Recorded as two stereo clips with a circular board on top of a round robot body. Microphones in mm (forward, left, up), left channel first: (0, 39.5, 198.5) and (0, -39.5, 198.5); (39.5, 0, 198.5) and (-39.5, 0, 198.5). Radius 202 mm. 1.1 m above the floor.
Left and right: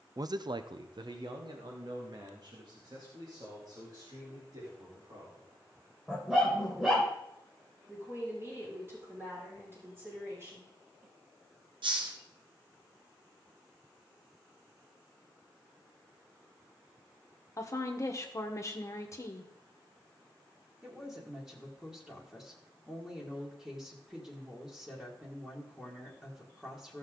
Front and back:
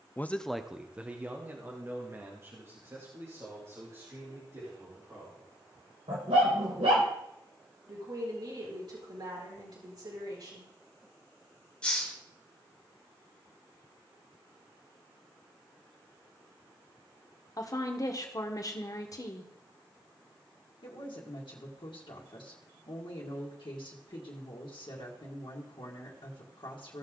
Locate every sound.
0.2 s a man speaking: 60° right, 0.7 m; by 5.5 s 125° right, 5 m
6.1 s a dog barking: 175° right, 1.0 m
7.9 s a woman speaking: 150° right, 5 m
11.8 s a hiss: 75° right, 1.6 m
17.6 s a woman speaking: 40° left, 1.5 m
20.8 s a woman speaking: 10° right, 2 m